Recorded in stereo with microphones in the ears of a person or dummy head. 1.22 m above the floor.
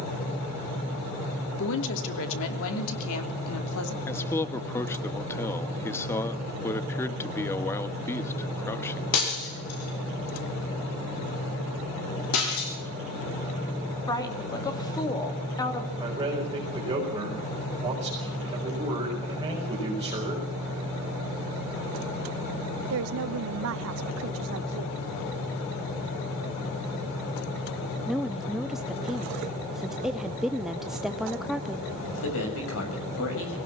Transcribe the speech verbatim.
The Winchester Regiment went into camp in a pleasant. As Philip approached the hotel, he saw what appeared to be a wild beast crouching. Frightened like a fool, out of... I'd rather think the governor wants every word and with you, sir. There's no room in my house for creatures like you. No one had noticed the feast, since it had bidden them to step on the carpet. The deadly carpet, or anything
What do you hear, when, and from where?
1.6 s a woman speaking: 60° left (ahead or behind), 3 m; by 4.0 s 80° left, 3.5 m
4.1 s a man speaking: 10° left (ahead or behind), 1.3 m
9.1 s breaking glass: 75° left (ahead or behind), 7.5 m
14.1 s a woman speaking: 25° left (ahead or behind), 3 m
16.0 s a man speaking: 10° right (ahead or behind), 5 m
22.9 s a woman speaking: 60° right (ahead or behind), 0.7 m
28.1 s a woman speaking: 5° left (ahead or behind), 0.5 m
32.1 s a man speaking: 80° left, 6.5 m